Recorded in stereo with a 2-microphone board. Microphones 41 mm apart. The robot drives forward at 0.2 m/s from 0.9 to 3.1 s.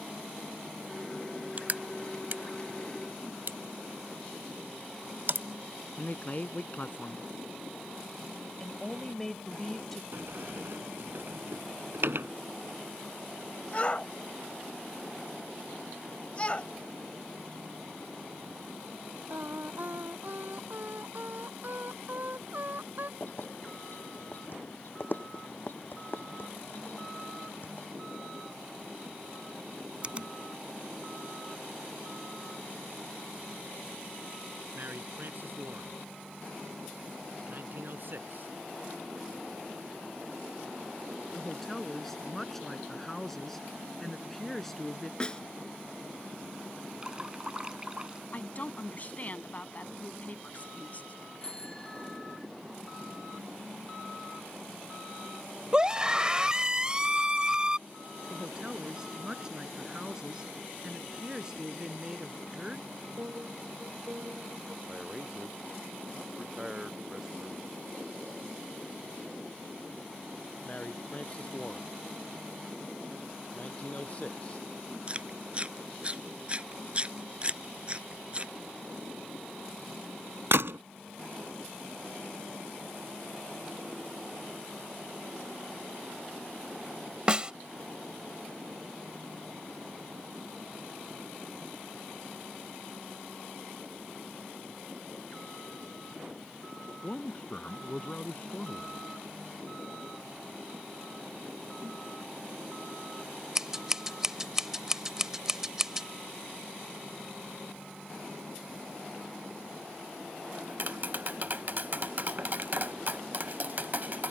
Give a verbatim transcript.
Make my weak platform. And only made believe to. The hotel is much like the houses and appears to have been... I don't understand about that blue paper piece. The hotel is much like the houses and appears to have been made of dirt. By arrangement, retired president. Married Francis Warren, nineteen oh six. One sperm was rather startling.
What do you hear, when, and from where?
1.6 s crushing: 40° right (ahead or behind); by 5.5 s 55° right (ahead or behind)
6.0 s a man speaking: 40° left (ahead or behind)
8.6 s a woman speaking: 10° left (ahead or behind)
10.1 s a sliding door: 65° right (ahead or behind)
13.7 s a shout: 30° left (ahead or behind)
19.3 s singing: 50° right (ahead or behind)
23.2 s keys jangling: 50° left (ahead or behind)
30.0 s a finger snap: 25° right (ahead or behind)
34.7 s a man speaking: 55° right (ahead or behind)
41.4 s a woman speaking: 10° left (ahead or behind)
45.2 s a snare drum: 20° left (ahead or behind)
47.0 s dripping: 20° right (ahead or behind)
48.3 s a woman speaking: 40° left (ahead or behind)
51.4 s a bicycle bell: 15° left (ahead or behind)
55.7 s a scream: 20° right (ahead or behind)
58.3 s a woman speaking: 15° right (ahead or behind)
63.2 s a piano: 40° right (ahead or behind)
64.9 s a man speaking: 10° right (ahead or behind)
70.7 s a man speaking: 30° left (ahead or behind)
75.1 s chewing: 30° right (ahead or behind)
80.5 s a gunshot: 70° right (ahead or behind)
87.3 s a snare drum: 25° right (ahead or behind)
97.0 s a man speaking: 35° left (ahead or behind)
103.5 s scissors: 15° right (ahead or behind)
110.5 s tapping: 50° right (ahead or behind)